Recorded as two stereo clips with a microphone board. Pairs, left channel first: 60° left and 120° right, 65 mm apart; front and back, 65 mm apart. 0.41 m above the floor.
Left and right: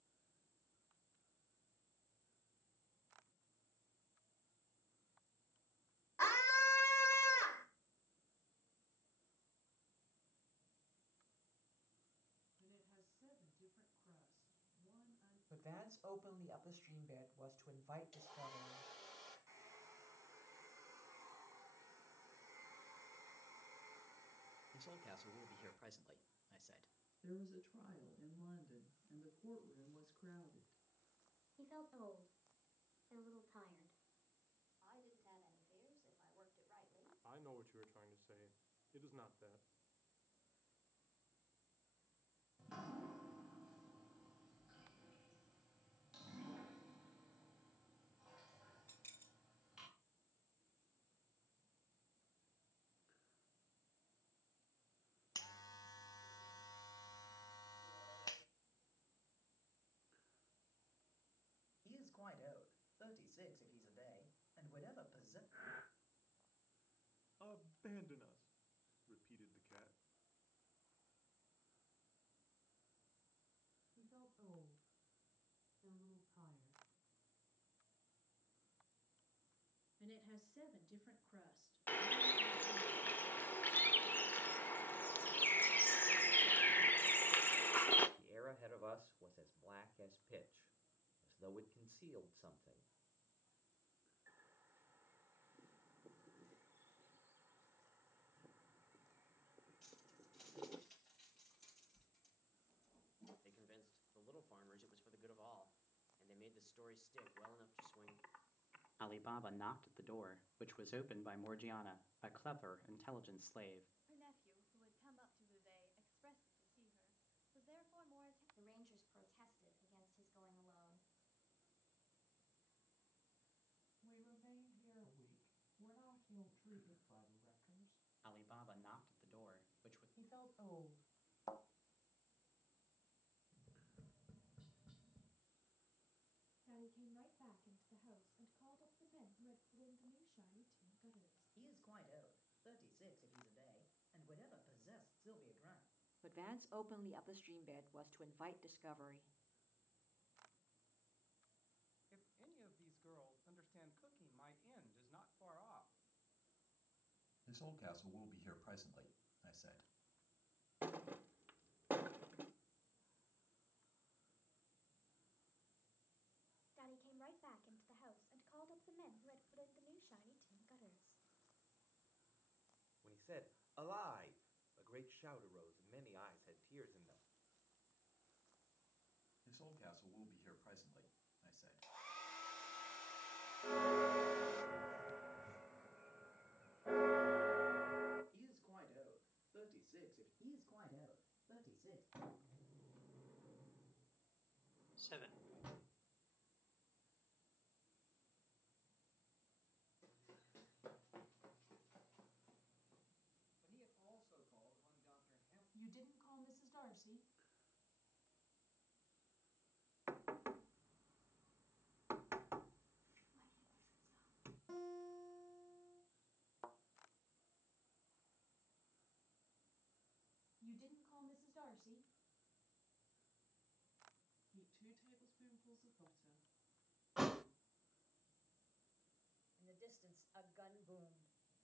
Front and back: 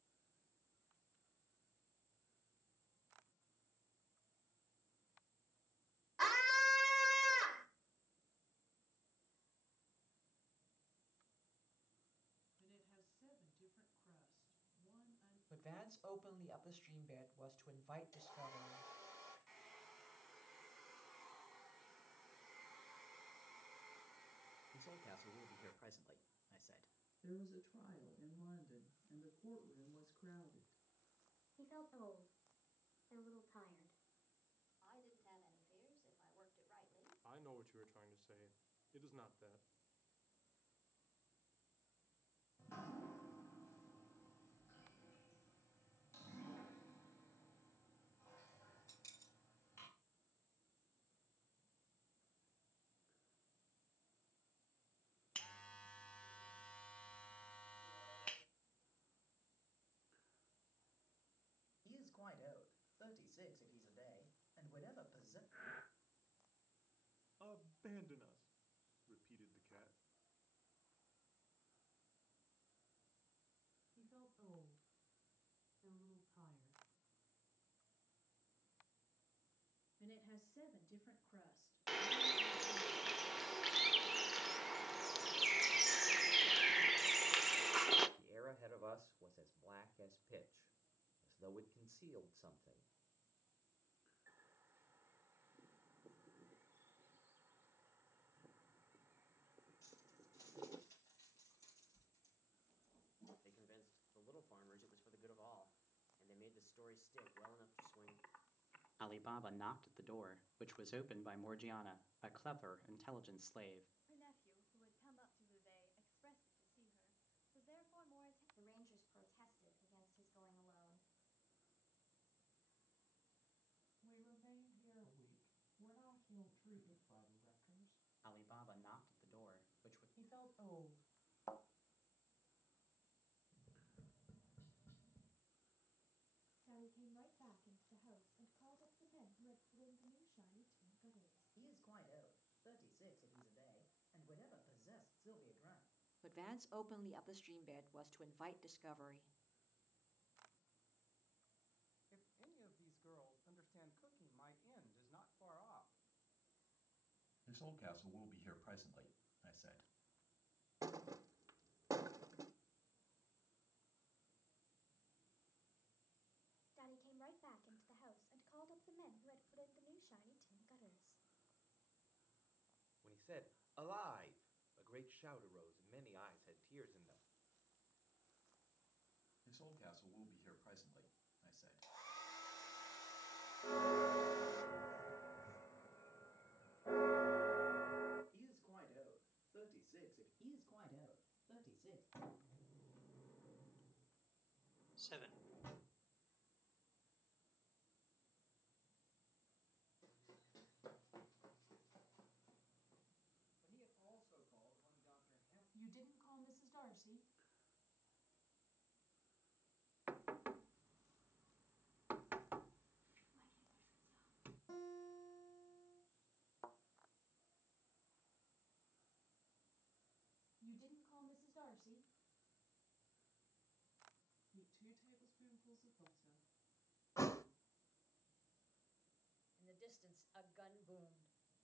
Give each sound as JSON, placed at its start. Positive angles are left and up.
{"t": 6.2, "sound": "a scream", "azimuth_deg": 80, "distance_m": 1.5}
{"t": 12.6, "sound": "a woman speaking", "azimuth_deg": -75, "distance_m": 5.0}
{"t": 15.5, "sound": "a woman speaking", "azimuth_deg": -80, "distance_m": 2.5}
{"t": 18.1, "sound": "a hair dryer", "azimuth_deg": -25, "distance_m": 6.5}
{"t": 19.5, "sound": "a hair dryer", "azimuth_deg": -80, "distance_m": 3.5}
{"t": 24.7, "sound": "a man speaking", "azimuth_deg": -30, "distance_m": 1.1}
{"t": 27.2, "sound": "a woman speaking", "azimuth_deg": -25, "distance_m": 6.5}
{"t": 31.6, "sound": "a woman speaking", "azimuth_deg": -50, "distance_m": 2.0}
{"t": 34.8, "sound": "a woman speaking", "azimuth_deg": -65, "distance_m": 3.0}
{"t": 37.2, "sound": "a man speaking", "azimuth_deg": -110, "distance_m": 1.1}
{"t": 42.6, "sound": "dripping", "azimuth_deg": -40, "distance_m": 3.0}
{"t": 48.9, "sound": "keys jangling", "azimuth_deg": 10, "distance_m": 1.2}
{"t": 55.4, "sound": "a buzzer", "azimuth_deg": 70, "distance_m": 0.5}
{"t": 61.9, "sound": "a man speaking", "azimuth_deg": 20, "distance_m": 2.5}
{"t": 65.5, "sound": "breathing", "azimuth_deg": -80, "distance_m": 5.0}
{"t": 67.4, "sound": "a man speaking", "azimuth_deg": 115, "distance_m": 0.9}
{"t": 74.0, "sound": "a woman speaking", "azimuth_deg": -110, "distance_m": 1.5}
{"t": 80.0, "sound": "a woman speaking", "azimuth_deg": -35, "distance_m": 5.0}
{"t": 81.9, "sound": "a bird", "azimuth_deg": 95, "distance_m": 0.6}
{"t": 88.2, "sound": "a man speaking", "azimuth_deg": -170, "distance_m": 0.9}
{"t": 94.3, "sound": "a bird", "azimuth_deg": -150, "distance_m": 0.8}
{"t": 99.8, "sound": "keys jangling", "azimuth_deg": -25, "distance_m": 6.5}
{"t": 103.4, "sound": "a man speaking", "azimuth_deg": -25, "distance_m": 1.5}
{"t": 107.2, "sound": "typing on a keyboard", "azimuth_deg": -25, "distance_m": 1.3}
{"t": 109.0, "sound": "a man speaking", "azimuth_deg": 60, "distance_m": 0.8}
{"t": 114.1, "sound": "a woman speaking", "azimuth_deg": -50, "distance_m": 1.9}
{"t": 118.6, "sound": "a woman speaking", "azimuth_deg": -30, "distance_m": 4.0}
{"t": 124.0, "sound": "a woman speaking", "azimuth_deg": 30, "distance_m": 3.5}
{"t": 128.2, "sound": "a man speaking", "azimuth_deg": -15, "distance_m": 2.0}
{"t": 130.2, "sound": "a woman speaking", "azimuth_deg": 30, "distance_m": 3.0}
{"t": 131.5, "sound": "a thud", "azimuth_deg": 45, "distance_m": 1.1}
{"t": 133.5, "sound": "tapping", "azimuth_deg": -45, "distance_m": 1.6}
{"t": 136.7, "sound": "a woman speaking", "azimuth_deg": -25, "distance_m": 7.0}
{"t": 141.6, "sound": "a man speaking", "azimuth_deg": -15, "distance_m": 2.0}
{"t": 146.2, "sound": "a woman speaking", "azimuth_deg": -95, "distance_m": 0.9}
{"t": 152.1, "sound": "a man speaking", "azimuth_deg": -15, "distance_m": 1.8}
{"t": 157.5, "sound": "a man speaking", "azimuth_deg": 50, "distance_m": 1.9}
{"t": 160.8, "sound": "a thud", "azimuth_deg": -175, "distance_m": 0.6}
{"t": 166.8, "sound": "a woman speaking", "azimuth_deg": 10, "distance_m": 1.7}
{"t": 173.0, "sound": "a man speaking", "azimuth_deg": -135, "distance_m": 1.1}
{"t": 179.4, "sound": "a man speaking", "azimuth_deg": 20, "distance_m": 2.5}
{"t": 181.8, "sound": "a hair dryer", "azimuth_deg": -15, "distance_m": 2.5}
{"t": 183.6, "sound": "a bell", "azimuth_deg": -30, "distance_m": 1.0}
{"t": 188.3, "sound": "a man speaking", "azimuth_deg": -45, "distance_m": 5.5}
{"t": 190.4, "sound": "a man speaking", "azimuth_deg": -85, "distance_m": 4.5}
{"t": 192.1, "sound": "a sliding door", "azimuth_deg": -50, "distance_m": 3.0}
{"t": 195.0, "sound": "a man speaking", "azimuth_deg": 75, "distance_m": 0.7}
{"t": 200.0, "sound": "running footsteps", "azimuth_deg": 10, "distance_m": 5.0}
{"t": 203.6, "sound": "a man speaking", "azimuth_deg": -30, "distance_m": 7.5}
{"t": 205.7, "sound": "a woman speaking", "azimuth_deg": 35, "distance_m": 3.5}
{"t": 210.1, "sound": "knocking", "azimuth_deg": -135, "distance_m": 0.5}
{"t": 214.7, "sound": "a guitar", "azimuth_deg": -20, "distance_m": 3.0}
{"t": 216.6, "sound": "a thud", "azimuth_deg": -20, "distance_m": 0.5}
{"t": 220.6, "sound": "a woman speaking", "azimuth_deg": -25, "distance_m": 3.0}
{"t": 224.5, "sound": "a woman speaking", "azimuth_deg": -10, "distance_m": 6.5}
{"t": 227.2, "sound": "a thud", "azimuth_deg": -35, "distance_m": 0.6}
{"t": 229.6, "sound": "a woman speaking", "azimuth_deg": -95, "distance_m": 1.9}